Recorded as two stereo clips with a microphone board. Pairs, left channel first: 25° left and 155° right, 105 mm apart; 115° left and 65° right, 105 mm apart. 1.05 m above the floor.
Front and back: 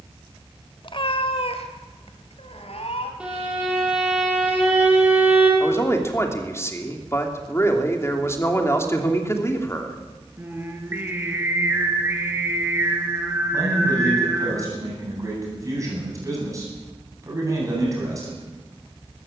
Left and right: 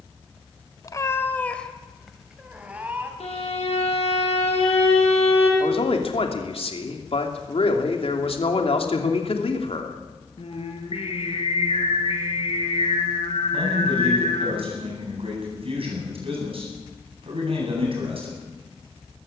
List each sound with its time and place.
0.8 s a cat meowing: 55° left, 1.7 m; by 3.1 s 5° left, 3 m
3.2 s a violin: 125° left, 6.5 m
5.6 s a man speaking: 90° left, 3 m
10.4 s singing: 135° left, 4 m
13.5 s a man speaking: 100° right, 9.5 m